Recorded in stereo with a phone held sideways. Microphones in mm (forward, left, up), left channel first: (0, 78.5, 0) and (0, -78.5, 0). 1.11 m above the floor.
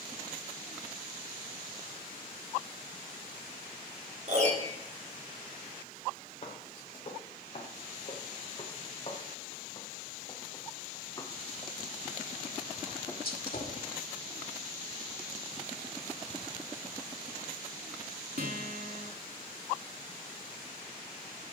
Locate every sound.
4.3 s a piano: 50° right (ahead or behind), 2.5 m
6.4 s footsteps: 45° left (ahead or behind), 5 m; by 13.1 s 10° left (ahead or behind), 1.8 m
13.2 s a gunshot: 70° left (ahead or behind), 3 m
18.4 s a guitar: 80° right, 4 m